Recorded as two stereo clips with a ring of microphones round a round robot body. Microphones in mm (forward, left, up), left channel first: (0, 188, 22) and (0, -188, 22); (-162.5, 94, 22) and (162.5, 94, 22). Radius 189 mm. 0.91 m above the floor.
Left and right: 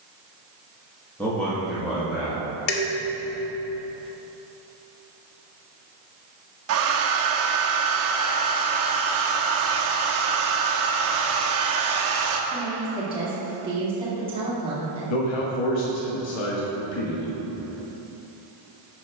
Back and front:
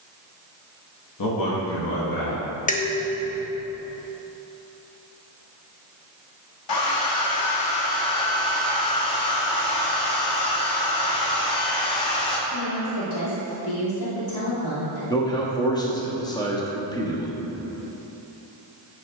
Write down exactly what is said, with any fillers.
Dopo incontrare Hey, so I just spoke to you. Said the telephone that. Note how forces emphasized repeatedly.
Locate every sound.
1.2 s a man speaking: 175° left, 1.4 m; by 2.4 s 175° right, 2.0 m
2.7 s dishes clattering: 110° left, 0.8 m
6.7 s a hair dryer: 145° right, 0.6 m
12.5 s a woman speaking: 165° right, 1.8 m
15.1 s a man speaking: 100° left, 1.2 m